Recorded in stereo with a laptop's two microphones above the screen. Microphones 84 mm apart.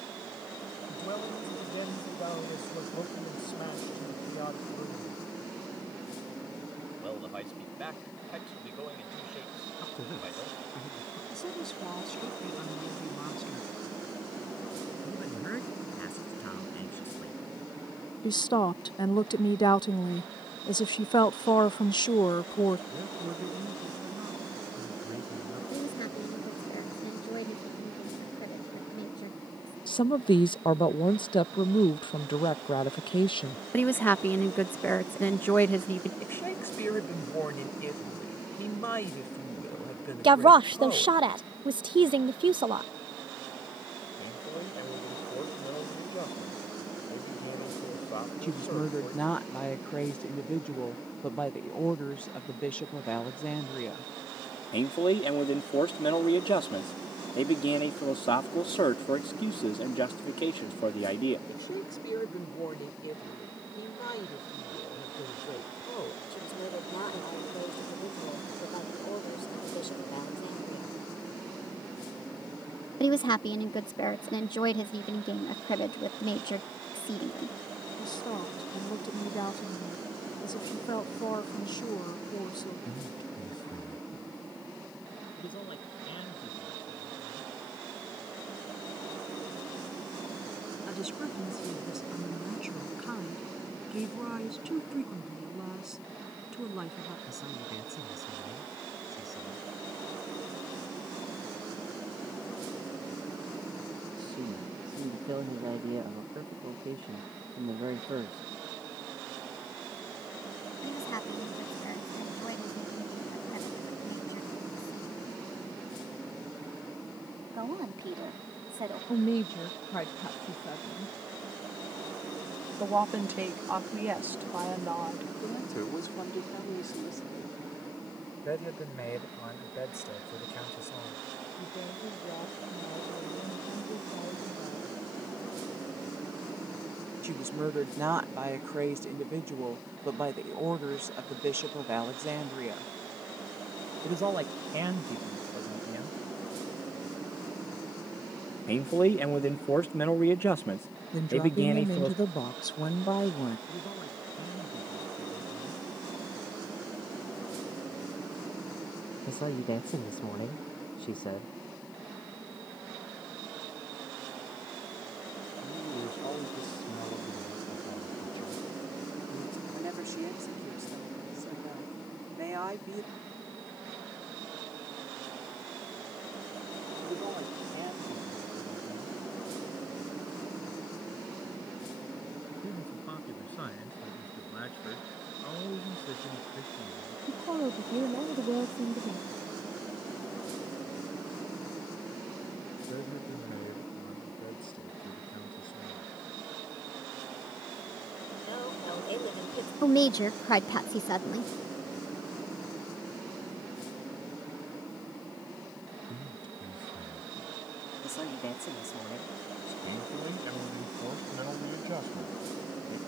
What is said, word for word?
The dwellings of the dens of Darius were broken and smashed in the chaotic ruins. Well, if I speak back, pipes will be going in two shapes. After this, the city's fall strictly on the angry monster. Even heard? Asked Tom anxiously. She stopped and looked at me doubtingly, as if she felt far from sure, poor... Some of these are but one step removed from direct gratification. But he was happy and in good spirits and enjoyed his evening. If Shakespeare had been born in Italy, he might, if you will, have been a Gavroche, though shot at, was teasing the Fusillade. She was murdered not by a crazed individual, but by the orders of the Bishop of Alexandria. Painfully and with enforced mental readjustments, they began a philosophical search for excuses and justifications for the idea. If Shakespeare had been born in Italy, he might, if you will, have been a great poet. She was murdered not by a crazed individual, but by the orders of the Bishop of Alexandria. But he was happy and in good spirits and enjoyed his evening game of cribbage with Major exceedingly. She stopped and looked at me doubtingly, as if she felt far from sure, poor Sylvia. It is all like a discrepancy of this unnatural kind gave rise too frequently, alas, to a life of the sun dancing this morning, she said. She seemed to kill his idea of a perfect location from the very first. He was happy in good spirits and enjoyed his evening of heaven with nature. Go on, Peter. Oh, Major, cried Patsy suddenly. The wapentake acquiesced by a nod. The letter was from the family solicitor. Bed had been made on a bedstead for the Countess Anne. The bed was wrapped in one hundred thousand dollars. She was murdered not by a crazed individual, but by the orders of the Bishop of Alexandria. It was all like hand keeping, wasn't it, Anne? Painfully and with enforced mental readjustments, then they began a into the box one by one. I saw you dancing this morning, she said. There's always this smell of the picture. Whenever she executes them, said that. May I be it? He quarreled with you and all the world seemed to be. Bed had been made on a bedstead for the Countess Anne. No, no, they live in Pittsburgh. Oh, Major, cried Patsy suddenly. I saw you dancing this morning. Painfully and with enforced mental readjustment.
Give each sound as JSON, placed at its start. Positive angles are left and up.
{"t": 0.9, "sound": "a man speaking", "side_deg": 70}
{"t": 7.0, "sound": "a man speaking", "side_deg": -10}
{"t": 9.8, "sound": "a man speaking", "side_deg": 30}
{"t": 11.3, "sound": "a man speaking", "side_deg": 10}
{"t": 15.0, "sound": "a man speaking", "side_deg": 25}
{"t": 18.2, "sound": "a woman speaking", "side_deg": 60}
{"t": 22.9, "sound": "a man speaking", "side_deg": -40}
{"t": 25.7, "sound": "a woman speaking", "side_deg": 55}
{"t": 29.9, "sound": "a woman speaking", "side_deg": 75}
{"t": 33.7, "sound": "a woman speaking", "side_deg": 25}
{"t": 36.2, "sound": "a woman speaking", "side_deg": 25}
{"t": 40.2, "sound": "a woman speaking", "side_deg": -70}
{"t": 44.2, "sound": "a man speaking", "side_deg": 55}
{"t": 48.4, "sound": "a woman speaking", "side_deg": 15}
{"t": 54.7, "sound": "a man speaking", "side_deg": 75}
{"t": 61.5, "sound": "a woman speaking", "side_deg": 55}
{"t": 66.3, "sound": "a woman speaking", "side_deg": 85}
{"t": 73.0, "sound": "a woman speaking", "side_deg": 60}
{"t": 78.0, "sound": "a woman speaking", "side_deg": 55}
{"t": 82.8, "sound": "a man speaking", "side_deg": 60}
{"t": 85.4, "sound": "a man speaking", "side_deg": 80}
{"t": 90.9, "sound": "a woman speaking", "side_deg": -5}
{"t": 97.3, "sound": "a man speaking", "side_deg": -45}
{"t": 104.2, "sound": "a man speaking", "side_deg": -55}
{"t": 110.8, "sound": "a woman speaking", "side_deg": 40}
{"t": 117.5, "sound": "a woman speaking", "side_deg": -60}
{"t": 119.1, "sound": "a woman speaking", "side_deg": 40}
{"t": 122.8, "sound": "a woman speaking", "side_deg": -25}
{"t": 125.4, "sound": "a woman speaking", "side_deg": 40}
{"t": 128.4, "sound": "a man speaking", "side_deg": 30}
{"t": 131.6, "sound": "a woman speaking", "side_deg": 75}
{"t": 137.2, "sound": "a woman speaking", "side_deg": -30}
{"t": 144.0, "sound": "a man speaking", "side_deg": -45}
{"t": 148.7, "sound": "a man speaking", "side_deg": 30}
{"t": 151.1, "sound": "a woman speaking", "side_deg": 50}
{"t": 153.7, "sound": "a man speaking", "side_deg": 60}
{"t": 159.3, "sound": "a man speaking", "side_deg": 70}
{"t": 165.6, "sound": "a man speaking", "side_deg": 80}
{"t": 169.7, "sound": "a woman speaking", "side_deg": -40}
{"t": 177.0, "sound": "a man speaking", "side_deg": -65}
{"t": 182.6, "sound": "a man speaking", "side_deg": 20}
{"t": 187.3, "sound": "a woman speaking", "side_deg": -35}
{"t": 192.9, "sound": "a man speaking", "side_deg": 80}
{"t": 198.4, "sound": "a woman speaking", "side_deg": 85}
{"t": 199.8, "sound": "a woman speaking", "side_deg": 50}
{"t": 206.1, "sound": "a man speaking", "side_deg": -70}
{"t": 208.0, "sound": "a man speaking", "side_deg": 35}
{"t": 209.8, "sound": "a man speaking", "side_deg": -50}